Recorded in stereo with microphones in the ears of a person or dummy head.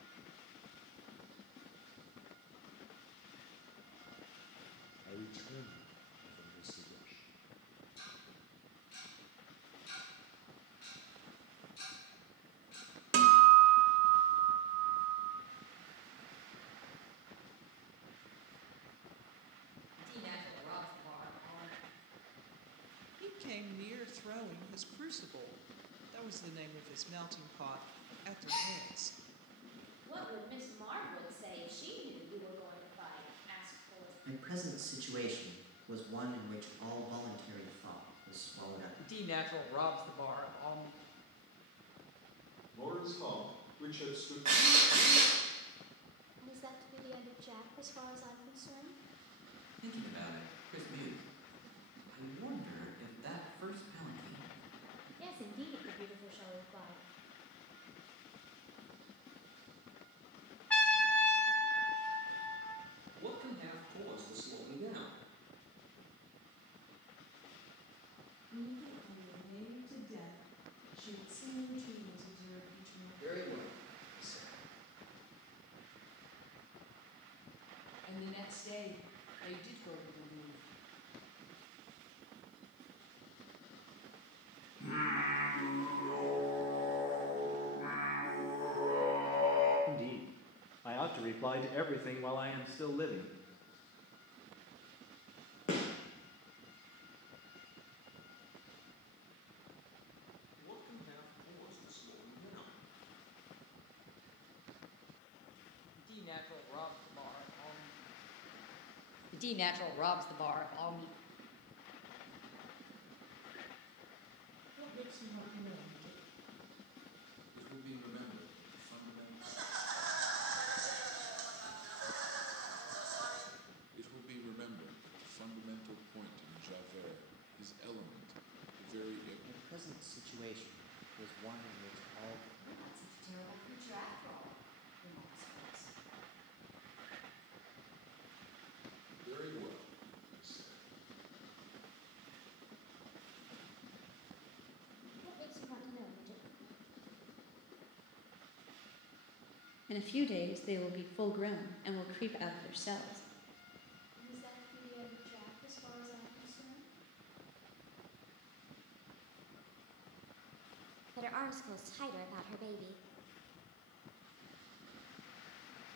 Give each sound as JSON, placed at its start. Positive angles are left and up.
{"t": 5.0, "sound": "a man speaking", "side_deg": 45, "distance_m": 0.5}
{"t": 8.0, "sound": "ticking", "side_deg": 60, "distance_m": 2.5}
{"t": 13.1, "sound": "a guitar", "side_deg": -65, "distance_m": 0.6}
{"t": 20.0, "sound": "a woman speaking", "side_deg": -60, "distance_m": 1.8}
{"t": 23.2, "sound": "a woman speaking", "side_deg": -60, "distance_m": 0.7}
{"t": 28.5, "sound": "a gasp", "side_deg": 30, "distance_m": 1.0}
{"t": 30.0, "sound": "a woman speaking", "side_deg": -30, "distance_m": 1.9}
{"t": 34.2, "sound": "a man speaking", "side_deg": -80, "distance_m": 2.0}
{"t": 39.0, "sound": "a woman speaking", "side_deg": 80, "distance_m": 0.8}
{"t": 42.7, "sound": "a man speaking", "side_deg": 25, "distance_m": 2.5}
{"t": 44.5, "sound": "a drill", "side_deg": -45, "distance_m": 1.6}
{"t": 46.4, "sound": "a woman speaking", "side_deg": -25, "distance_m": 0.8}
{"t": 49.8, "sound": "a man speaking", "side_deg": -70, "distance_m": 1.5}
{"t": 55.2, "sound": "a woman speaking", "side_deg": -5, "distance_m": 0.6}
{"t": 60.7, "sound": "a trumpet", "side_deg": 10, "distance_m": 0.8}
{"t": 63.2, "sound": "a man speaking", "side_deg": -50, "distance_m": 1.4}
{"t": 68.5, "sound": "a woman speaking", "side_deg": 10, "distance_m": 2.0}
{"t": 71.3, "sound": "a woman speaking", "side_deg": 75, "distance_m": 2.0}
{"t": 73.2, "sound": "a man speaking", "side_deg": 65, "distance_m": 3.0}
{"t": 78.1, "sound": "a woman speaking", "side_deg": 35, "distance_m": 1.2}
{"t": 84.8, "sound": "singing", "side_deg": 55, "distance_m": 3.0}
{"t": 89.9, "sound": "a man speaking", "side_deg": 15, "distance_m": 0.7}
{"t": 95.7, "sound": "a gunshot", "side_deg": 45, "distance_m": 1.3}
{"t": 100.6, "sound": "a man speaking", "side_deg": 65, "distance_m": 1.4}
{"t": 106.0, "sound": "a woman speaking", "side_deg": 30, "distance_m": 0.7}
{"t": 109.3, "sound": "a woman speaking", "side_deg": 45, "distance_m": 0.5}
{"t": 114.8, "sound": "a woman speaking", "side_deg": -65, "distance_m": 1.7}
{"t": 117.5, "sound": "a man speaking", "side_deg": -75, "distance_m": 1.9}
{"t": 119.4, "sound": "laughter", "side_deg": -80, "distance_m": 1.2}
{"t": 123.9, "sound": "a man speaking", "side_deg": -60, "distance_m": 0.8}
{"t": 129.5, "sound": "a man speaking", "side_deg": -25, "distance_m": 0.6}
{"t": 132.6, "sound": "a woman speaking", "side_deg": 70, "distance_m": 2.0}
{"t": 139.2, "sound": "a man speaking", "side_deg": -30, "distance_m": 1.4}
{"t": 145.2, "sound": "a woman speaking", "side_deg": 20, "distance_m": 1.3}
{"t": 149.9, "sound": "a woman speaking", "side_deg": 30, "distance_m": 0.6}
{"t": 154.2, "sound": "a woman speaking", "side_deg": 45, "distance_m": 3.5}
{"t": 161.2, "sound": "a woman speaking", "side_deg": -55, "distance_m": 0.6}